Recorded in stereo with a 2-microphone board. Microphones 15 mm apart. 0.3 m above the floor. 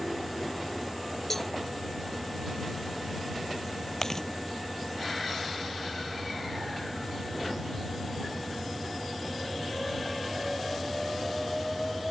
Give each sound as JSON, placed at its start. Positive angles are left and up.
{"t": 1.3, "sound": "a cowbell", "side_deg": 15}
{"t": 4.0, "sound": "chewing", "side_deg": 30}